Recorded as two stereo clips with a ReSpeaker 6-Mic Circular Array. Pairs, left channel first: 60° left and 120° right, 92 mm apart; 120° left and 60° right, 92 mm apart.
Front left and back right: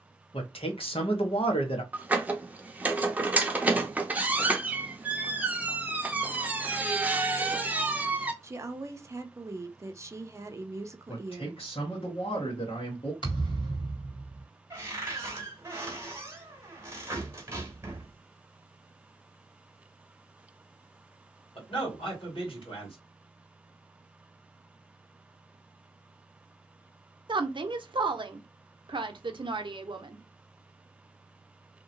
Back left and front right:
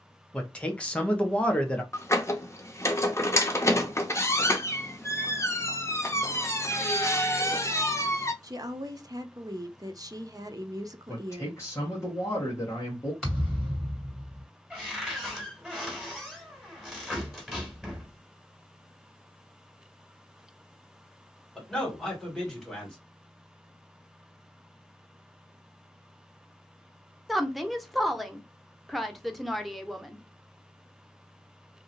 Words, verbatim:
but take some of the water that I... She always had believed that she had a musical but ear. But take some of the water that I am bowl... No, I forbid you to answer. Something is falling, cried the Thénardier woman.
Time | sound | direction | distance
0.3 | a man speaking | 40° left | 1.0 m
1.9 | a squeak | 170° left | 0.6 m
8.4 | a woman speaking | 80° right | 0.6 m
11.1 | a man speaking | 60° left | 1.4 m
13.2 | a thud | 35° left | 2.5 m
14.7 | a cupboard door | 140° right | 1.2 m
21.6 | a man speaking | 35° left | 2 m
27.3 | a woman speaking | 150° right | 0.7 m